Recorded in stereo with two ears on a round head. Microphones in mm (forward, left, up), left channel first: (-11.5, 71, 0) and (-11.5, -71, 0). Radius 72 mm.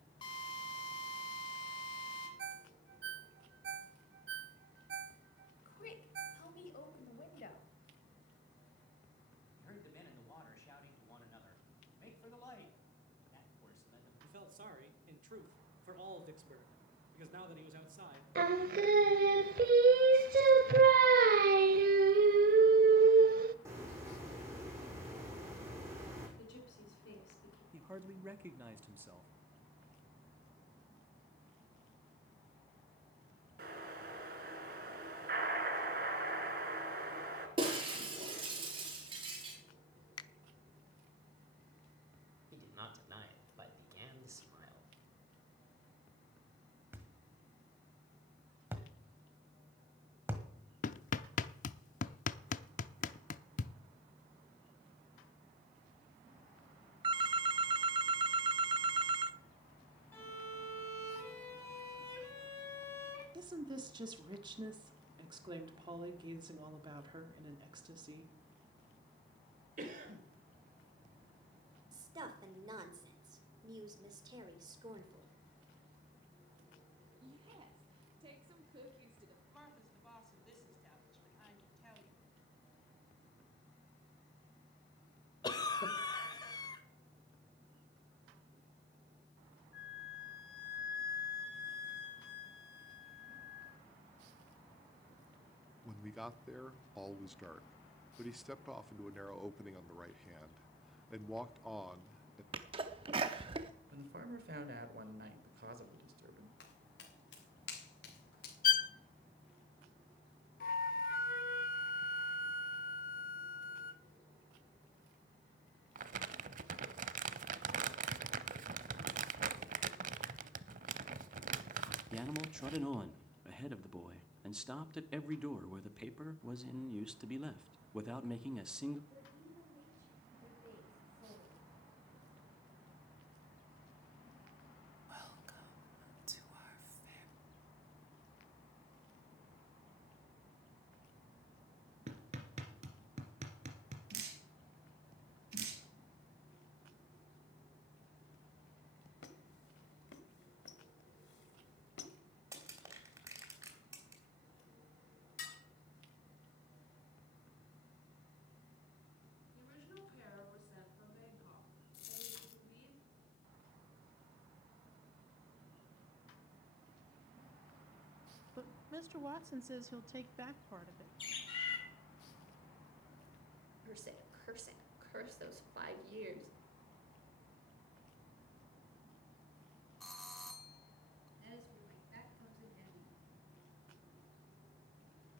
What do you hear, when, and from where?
0.2 s a drill: 30° left (ahead or behind), 3.5 m
2.4 s a ringtone: 75° right (ahead or behind), 0.7 m
5.7 s a woman speaking: 60° left (ahead or behind), 2.5 m
9.6 s a man speaking: 20° left (ahead or behind), 4.5 m
14.2 s a man speaking: 55° right (ahead or behind), 1.8 m
18.4 s singing: 55° right (ahead or behind), 0.6 m
23.6 s a hiss: 15° right (ahead or behind), 7 m
26.4 s a woman speaking: 80° left, 7 m
27.7 s a man speaking: 15° right (ahead or behind), 0.7 m
33.6 s an explosion: 60° right (ahead or behind), 2.5 m
37.6 s breaking glass: 30° right (ahead or behind), 6 m
40.2 s a finger snap: 30° left (ahead or behind), 0.5 m
42.5 s a man speaking: 20° right (ahead or behind), 2 m
46.9 s a thud: 15° right (ahead or behind), 1.5 m
50.8 s hammering: 55° left (ahead or behind), 0.7 m
57.0 s a phone ringing: 30° right (ahead or behind), 0.5 m
60.1 s a violin: 15° left (ahead or behind), 4 m
63.3 s a woman speaking: 30° right (ahead or behind), 1.3 m
69.8 s a cough: 55° right (ahead or behind), 3 m
71.9 s a woman speaking: 25° right (ahead or behind), 2 m
77.2 s a woman speaking: 35° right (ahead or behind), 1.6 m
79.5 s a woman speaking: 5° left (ahead or behind), 4 m
85.4 s a cough: 25° left (ahead or behind), 2.0 m
89.7 s a flute: 70° left (ahead or behind), 2.5 m
95.8 s a man speaking: centre (ahead or behind), 0.6 m
102.5 s a sneeze: 35° right (ahead or behind), 0.7 m
103.9 s a man speaking: 65° right (ahead or behind), 1.9 m
106.6 s footsteps: 80° left, 5 m; by 108.5 s 75° left (ahead or behind), 5 m
108.6 s a violin: 55° left (ahead or behind), 0.6 m
110.6 s a flute: 50° left (ahead or behind), 0.8 m
116.0 s crumpling: 55° right (ahead or behind), 0.7 m
122.1 s a man speaking: 5° right (ahead or behind), 0.8 m
129.1 s a woman speaking: 15° right (ahead or behind), 3 m
135.1 s whispering: 15° right (ahead or behind), 0.7 m
142.1 s hammering: 45° right (ahead or behind), 2 m
144.1 s dripping: 70° right (ahead or behind), 3.5 m
149.2 s a squeak: 85° left, 1.5 m
152.5 s crushing: 20° right (ahead or behind), 3.5 m
155.4 s dishes clattering: 60° left (ahead or behind), 5.5 m
159.5 s a woman speaking: 80° left, 6.5 m
161.9 s a dropped coin: 60° left (ahead or behind), 1.1 m
168.6 s a woman speaking: 15° right (ahead or behind), 0.6 m
171.2 s a bird: 30° left (ahead or behind), 5.5 m
173.8 s a woman speaking: 65° right (ahead or behind), 2.0 m
180.0 s a doorbell: centre (ahead or behind), 2.5 m
181.4 s a woman speaking: 75° right (ahead or behind), 5 m